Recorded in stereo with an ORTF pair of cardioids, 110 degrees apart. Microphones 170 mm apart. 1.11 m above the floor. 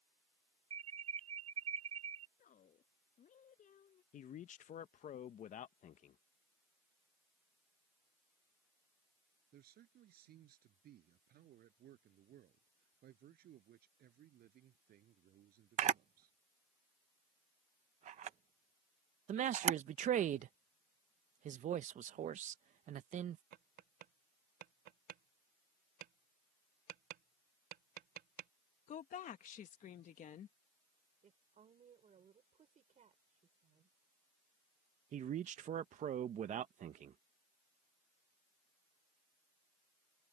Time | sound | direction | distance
0.7 | an alarm | 35° right | ?
2.4 | a woman speaking | 50° left | ?
4.1 | a man speaking | 50° left | ?
9.5 | a man speaking | 65° right | ?
15.8 | a camera shutter | 45° right | ?
19.3 | a man speaking | 45° right | ?
23.5 | tapping | 70° right | ?
28.9 | a woman speaking | 50° left | ?
31.2 | a woman speaking | 45° right | ?
35.1 | a man speaking | 45° right | ?